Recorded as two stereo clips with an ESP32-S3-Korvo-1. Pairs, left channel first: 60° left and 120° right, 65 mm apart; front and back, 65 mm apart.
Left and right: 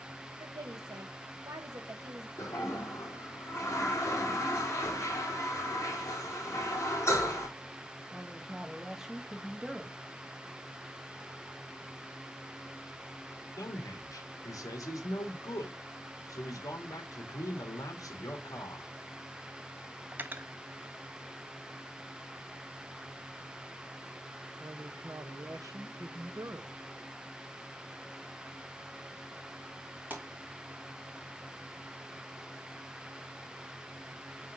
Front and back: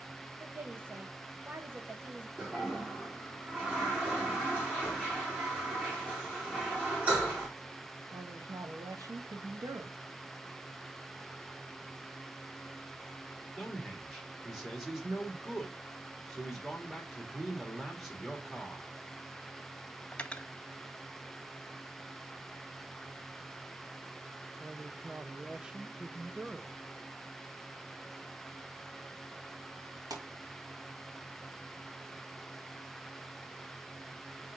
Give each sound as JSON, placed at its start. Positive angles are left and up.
{"t": 0.4, "sound": "a woman speaking", "azimuth_deg": -120, "distance_m": 1.5}
{"t": 2.4, "sound": "a toilet flushing", "azimuth_deg": 110, "distance_m": 4.0}
{"t": 8.1, "sound": "a man speaking", "azimuth_deg": 160, "distance_m": 1.1}
{"t": 13.6, "sound": "a man speaking", "azimuth_deg": 90, "distance_m": 2.0}
{"t": 20.1, "sound": "cutlery clinking", "azimuth_deg": -70, "distance_m": 0.6}
{"t": 24.6, "sound": "a man speaking", "azimuth_deg": -105, "distance_m": 0.7}
{"t": 30.1, "sound": "a pop", "azimuth_deg": 180, "distance_m": 2.0}